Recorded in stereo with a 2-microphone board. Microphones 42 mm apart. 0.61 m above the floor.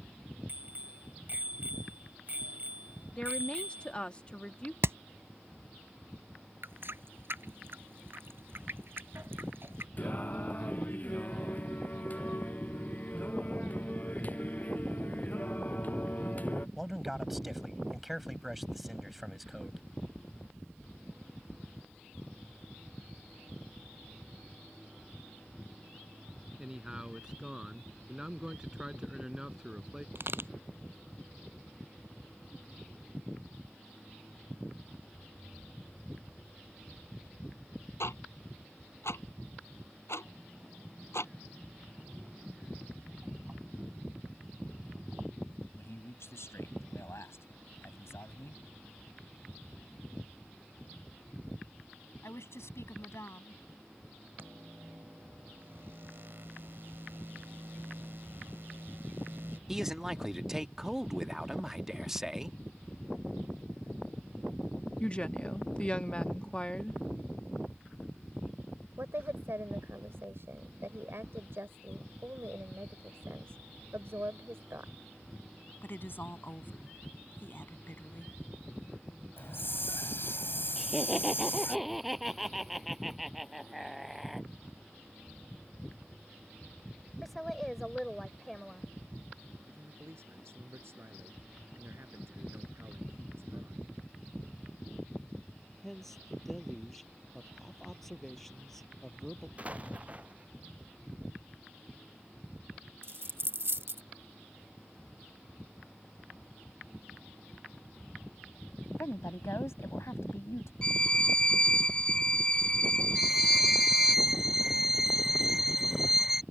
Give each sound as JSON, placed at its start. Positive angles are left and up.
{"t": 0.5, "sound": "a bicycle bell", "side_deg": -40}
{"t": 3.1, "sound": "a woman speaking", "side_deg": 25}
{"t": 4.8, "sound": "hammering", "side_deg": -80}
{"t": 6.6, "sound": "a running tap", "side_deg": -55}
{"t": 10.0, "sound": "singing", "side_deg": 40}
{"t": 16.8, "sound": "a man speaking", "side_deg": -5}
{"t": 26.6, "sound": "a man speaking", "side_deg": -15}
{"t": 30.1, "sound": "a crack", "side_deg": -55}
{"t": 35.1, "sound": "an explosion", "side_deg": 50}
{"t": 38.0, "sound": "ticking", "side_deg": 80}
{"t": 40.2, "sound": "breathing", "side_deg": -40}
{"t": 45.8, "sound": "a man speaking", "side_deg": 75}
{"t": 52.2, "sound": "a woman speaking", "side_deg": 80}
{"t": 54.4, "sound": "a microwave", "side_deg": -60}
{"t": 59.7, "sound": "a man speaking", "side_deg": -10}
{"t": 65.0, "sound": "a woman speaking", "side_deg": 25}
{"t": 69.0, "sound": "a woman speaking", "side_deg": -65}
{"t": 75.8, "sound": "a woman speaking", "side_deg": 50}
{"t": 79.4, "sound": "a hiss", "side_deg": 60}
{"t": 80.8, "sound": "laughter", "side_deg": 0}
{"t": 87.2, "sound": "a woman speaking", "side_deg": 5}
{"t": 89.7, "sound": "a man speaking", "side_deg": -70}
{"t": 95.8, "sound": "a man speaking", "side_deg": 5}
{"t": 99.6, "sound": "an explosion", "side_deg": -35}
{"t": 103.0, "sound": "a dropped coin", "side_deg": -65}
{"t": 108.9, "sound": "a woman speaking", "side_deg": 75}
{"t": 110.8, "sound": "a violin", "side_deg": 20}
{"t": 113.2, "sound": "a violin", "side_deg": -10}